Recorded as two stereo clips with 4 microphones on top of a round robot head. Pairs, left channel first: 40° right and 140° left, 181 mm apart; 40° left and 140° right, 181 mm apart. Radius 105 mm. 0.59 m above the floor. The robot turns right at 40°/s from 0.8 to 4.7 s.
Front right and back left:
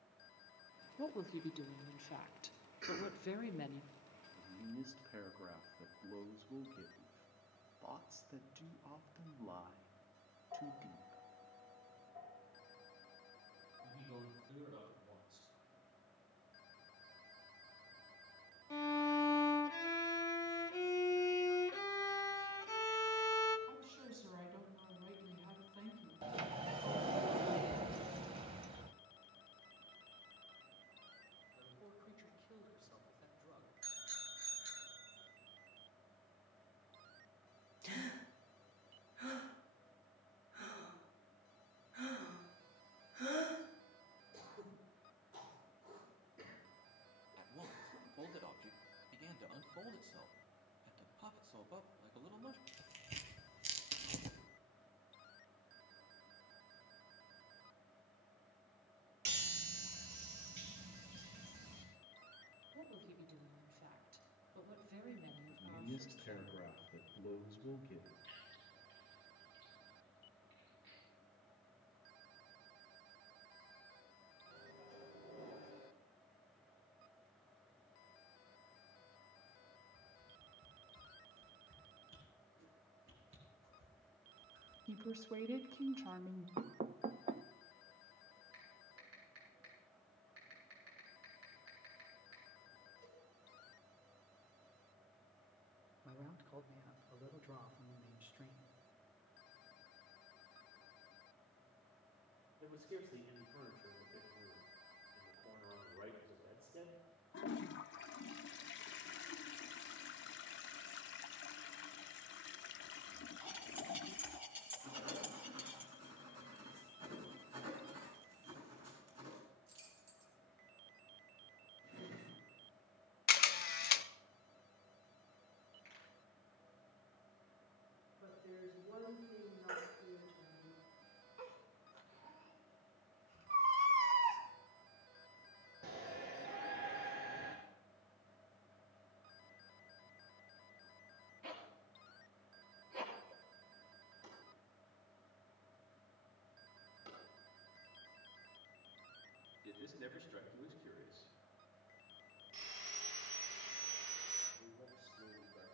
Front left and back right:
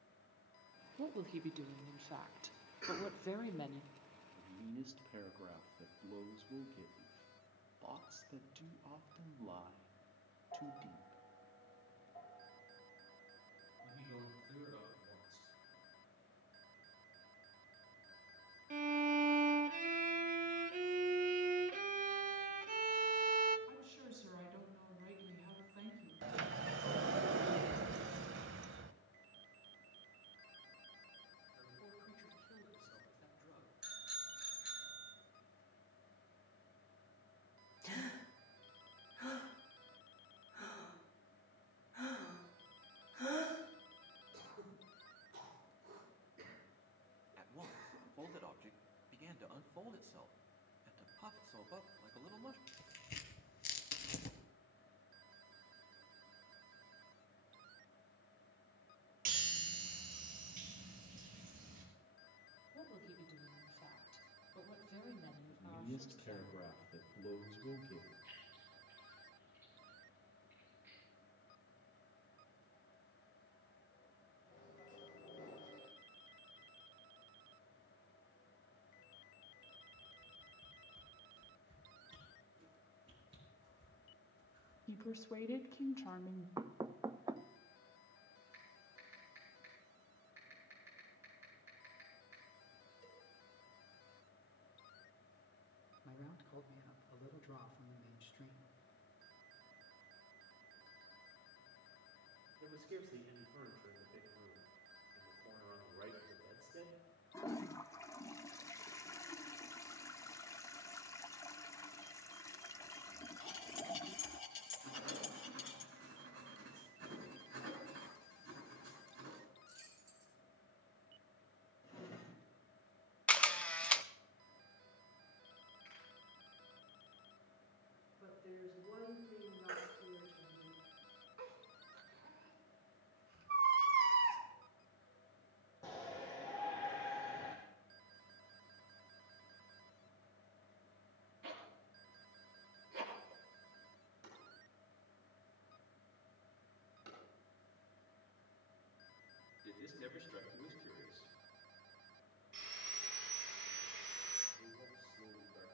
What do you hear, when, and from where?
1.0 s a woman speaking: 125° right, 1.0 m; by 3.8 s 10° right, 1.0 m
2.8 s a cough: 115° left, 2.5 m; by 3.2 s 130° left, 2.5 m
4.3 s a woman speaking: 170° right, 1.2 m; by 11.2 s 155° right, 1.2 m
10.5 s a bell: 80° left, 8 m
13.8 s a man speaking: 160° right, 7.5 m
18.7 s a violin: 110° right, 0.9 m
23.7 s a woman speaking: 160° right, 5.5 m
26.2 s a sliding door: 160° right, 0.6 m
31.6 s a man speaking: 75° left, 5.5 m
33.8 s a bicycle bell: 135° left, 3 m
37.8 s a gasp: 115° left, 4.5 m
44.3 s throat clearing: straight behind, 7.5 m
47.4 s a man speaking: 155° left, 1.4 m
52.7 s tearing paper: 85° left, 1.1 m
59.2 s a chime: 175° left, 4 m
62.7 s a woman speaking: 100° left, 3 m
65.5 s a woman speaking: 10° right, 3 m
68.2 s keys jangling: 145° left, 8 m
74.5 s a microwave: 90° left, 3 m
79.9 s a whoosh: 155° left, 4.5 m
84.9 s a woman speaking: 90° left, 1.2 m
86.6 s knocking: 165° left, 0.6 m
88.5 s typing on a keyboard: 145° left, 7.5 m
93.0 s a cowbell: 75° left, 7 m
96.0 s a man speaking: 60° left, 2.5 m
102.6 s a man speaking: 165° right, 2.5 m
107.3 s a toilet flushing: 30° right, 0.6 m
113.4 s cutlery clinking: 55° left, 3.5 m
114.8 s writing: 165° right, 6.5 m
119.7 s keys jangling: 150° left, 4 m
121.8 s a drawer: 115° left, 2 m
123.3 s a camera shutter: 40° right, 0.6 m
125.8 s a pop: 125° left, 8.5 m
128.2 s a woman speaking: 135° left, 7.5 m
129.7 s a baby crying: 170° right, 2 m
135.8 s a shout: 115° left, 1.8 m
141.4 s a zipper: 175° right, 3.5 m
144.2 s chopping: 170° right, 8.5 m
149.6 s a man speaking: 80° left, 6.5 m
152.5 s sawing: 165° right, 10 m
154.6 s a man speaking: 140° left, 8 m